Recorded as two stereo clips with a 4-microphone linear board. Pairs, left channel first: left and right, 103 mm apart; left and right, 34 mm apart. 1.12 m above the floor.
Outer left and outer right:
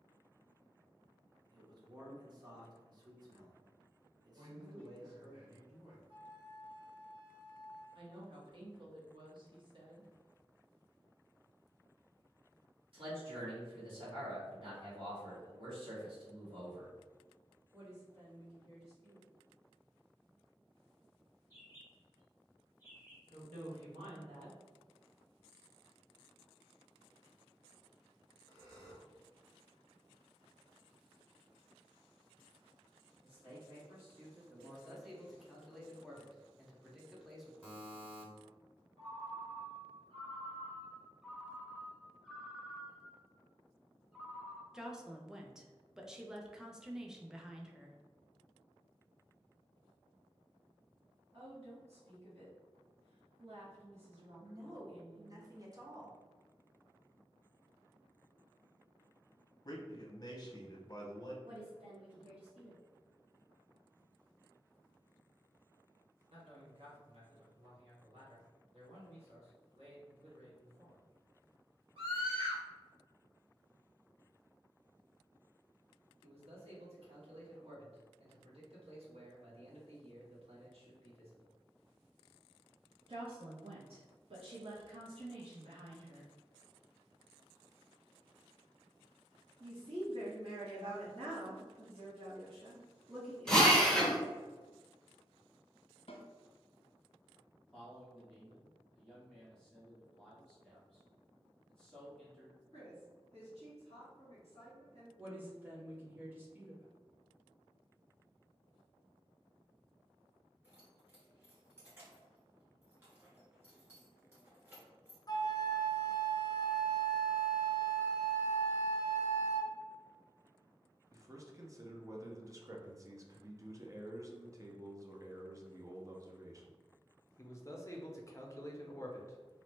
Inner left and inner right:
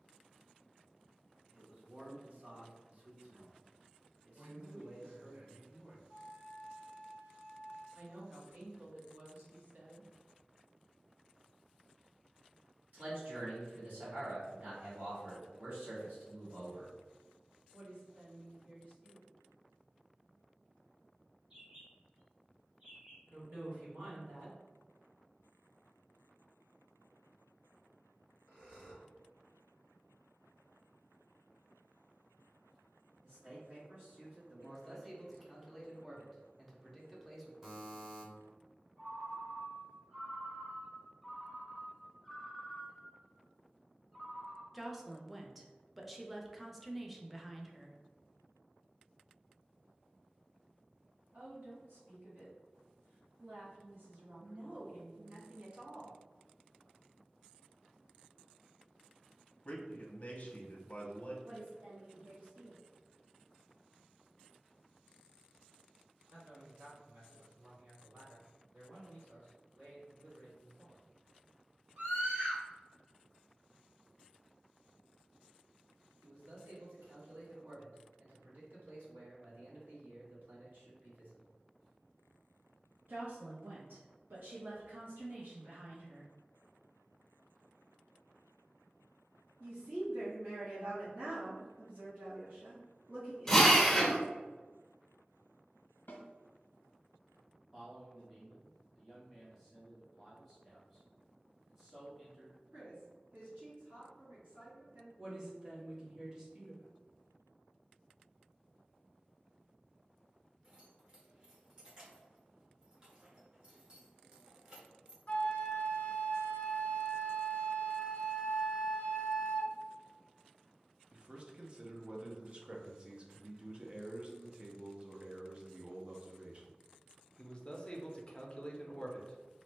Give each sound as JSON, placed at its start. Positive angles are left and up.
{"t": 1.5, "sound": "a man speaking", "side_deg": -40, "distance_m": 1.0}
{"t": 4.3, "sound": "a man speaking", "side_deg": -35, "distance_m": 1.2}
{"t": 6.1, "sound": "a flute", "side_deg": -55, "distance_m": 1.3}
{"t": 8.0, "sound": "a woman speaking", "side_deg": -50, "distance_m": 0.9}
{"t": 12.9, "sound": "a man speaking", "side_deg": -55, "distance_m": 1.8}
{"t": 17.7, "sound": "a woman speaking", "side_deg": -55, "distance_m": 2.0}
{"t": 21.5, "sound": "a bird", "side_deg": -30, "distance_m": 1.9}
{"t": 23.3, "sound": "a woman speaking", "side_deg": -80, "distance_m": 1.2}
{"t": 28.5, "sound": "breathing", "side_deg": -35, "distance_m": 1.4}
{"t": 33.2, "sound": "a man speaking", "side_deg": -65, "distance_m": 1.3}
{"t": 34.6, "sound": "a man speaking", "side_deg": 0, "distance_m": 0.7}
{"t": 37.6, "sound": "a buzzer", "side_deg": -15, "distance_m": 1.1}
{"t": 39.0, "sound": "a ringtone", "side_deg": -55, "distance_m": 1.5}
{"t": 41.2, "sound": "a ringtone", "side_deg": -5, "distance_m": 0.5}
{"t": 44.7, "sound": "a woman speaking", "side_deg": -5, "distance_m": 0.5}
{"t": 51.3, "sound": "a woman speaking", "side_deg": -70, "distance_m": 1.8}
{"t": 54.4, "sound": "a woman speaking", "side_deg": -35, "distance_m": 0.7}
{"t": 59.6, "sound": "a man speaking", "side_deg": 40, "distance_m": 0.6}
{"t": 61.4, "sound": "a woman speaking", "side_deg": -75, "distance_m": 0.9}
{"t": 66.3, "sound": "a man speaking", "side_deg": -70, "distance_m": 1.5}
{"t": 72.0, "sound": "a scream", "side_deg": -65, "distance_m": 0.7}
{"t": 76.2, "sound": "a man speaking", "side_deg": -75, "distance_m": 1.3}
{"t": 83.1, "sound": "a woman speaking", "side_deg": -70, "distance_m": 0.6}
{"t": 89.6, "sound": "a woman speaking", "side_deg": -55, "distance_m": 1.1}
{"t": 93.5, "sound": "a drill", "side_deg": 5, "distance_m": 0.6}
{"t": 96.1, "sound": "a snare drum", "side_deg": 65, "distance_m": 0.8}
{"t": 97.7, "sound": "a man speaking", "side_deg": -15, "distance_m": 1.0}
{"t": 102.7, "sound": "a woman speaking", "side_deg": -75, "distance_m": 1.9}
{"t": 105.2, "sound": "a woman speaking", "side_deg": -20, "distance_m": 1.0}
{"t": 110.6, "sound": "keys jangling", "side_deg": -25, "distance_m": 1.6}
{"t": 115.3, "sound": "a flute", "side_deg": 35, "distance_m": 0.5}
{"t": 121.1, "sound": "a man speaking", "side_deg": -30, "distance_m": 0.5}
{"t": 127.4, "sound": "a man speaking", "side_deg": 30, "distance_m": 0.5}